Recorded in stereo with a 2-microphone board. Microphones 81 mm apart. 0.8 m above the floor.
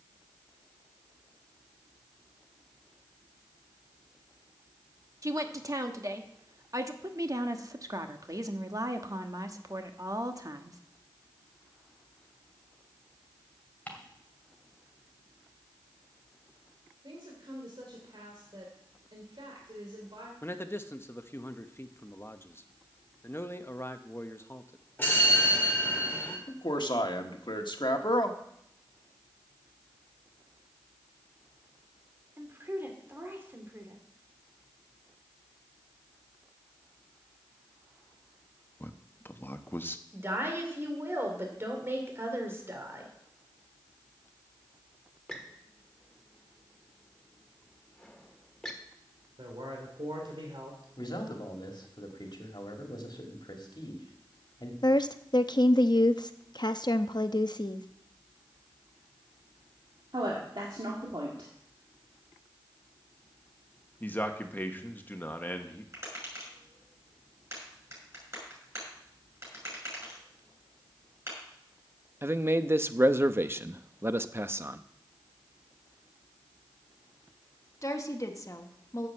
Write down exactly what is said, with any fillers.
She went to town today. I dr- Put me down as a subscriber, please, and rely upon my support at all times. Things have come to such a pass that, in fact, it is impossible. When at the distance of a few hundred feet from the lodges, the newly arrived warriors halted. Of course I am declared Scrapper. Imprudent, thrice imprudent. What the luck was? Die if you will, but don't make others die. There were the poor to be helped. The result of all this for the preacher, however, was a certain prestige. And first there came the youths, Castor and Polydeuces. However, that's not the point. These occupations do not end. Having made this reservation, let us pass on. Darcy did so. Well,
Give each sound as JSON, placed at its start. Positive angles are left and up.
{"t": 5.2, "sound": "a woman speaking", "side_deg": -45, "distance_m": 1.1}
{"t": 7.0, "sound": "a woman speaking", "side_deg": -45, "distance_m": 1.0}
{"t": 13.9, "sound": "ticking", "side_deg": 20, "distance_m": 2.0}
{"t": 17.0, "sound": "a woman speaking", "side_deg": -75, "distance_m": 2.5}
{"t": 20.4, "sound": "a man speaking", "side_deg": 30, "distance_m": 0.8}
{"t": 25.0, "sound": "a bell", "side_deg": 25, "distance_m": 1.9}
{"t": 26.5, "sound": "a man speaking", "side_deg": 70, "distance_m": 1.3}
{"t": 32.4, "sound": "a woman speaking", "side_deg": -30, "distance_m": 2.5}
{"t": 38.8, "sound": "a man speaking", "side_deg": 25, "distance_m": 0.8}
{"t": 40.1, "sound": "a woman speaking", "side_deg": -30, "distance_m": 2.5}
{"t": 45.3, "sound": "a squeak", "side_deg": 5, "distance_m": 1.5}
{"t": 49.4, "sound": "a man speaking", "side_deg": -75, "distance_m": 3.0}
{"t": 51.0, "sound": "a man speaking", "side_deg": 65, "distance_m": 2.0}
{"t": 54.8, "sound": "a woman speaking", "side_deg": 60, "distance_m": 0.7}
{"t": 60.1, "sound": "a woman speaking", "side_deg": -65, "distance_m": 1.8}
{"t": 64.0, "sound": "a man speaking", "side_deg": 25, "distance_m": 1.1}
{"t": 65.9, "sound": "tapping", "side_deg": -35, "distance_m": 6.5}
{"t": 72.2, "sound": "a man speaking", "side_deg": -30, "distance_m": 0.6}
{"t": 77.8, "sound": "a woman speaking", "side_deg": 40, "distance_m": 1.3}